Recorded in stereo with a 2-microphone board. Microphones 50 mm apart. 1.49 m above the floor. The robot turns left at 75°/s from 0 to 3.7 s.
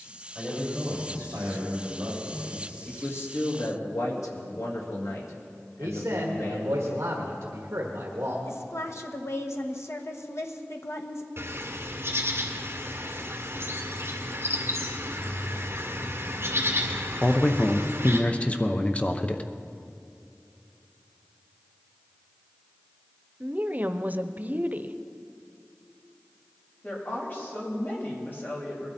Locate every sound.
0.3 s a man speaking: 5° right, 6.5 m; by 2.7 s 175° left, 6.5 m
2.9 s a man speaking: 145° left, 2 m; by 6.8 s 80° left, 2 m
5.8 s a man speaking: 65° right (ahead or behind), 1.6 m
8.5 s a woman speaking: 60° left (ahead or behind), 1.2 m
11.4 s a bird: 55° right (ahead or behind), 2.0 m
17.2 s a man speaking: 25° left (ahead or behind), 0.7 m
23.4 s a woman speaking: 30° right (ahead or behind), 0.6 m
26.8 s a woman speaking: 40° left (ahead or behind), 3.5 m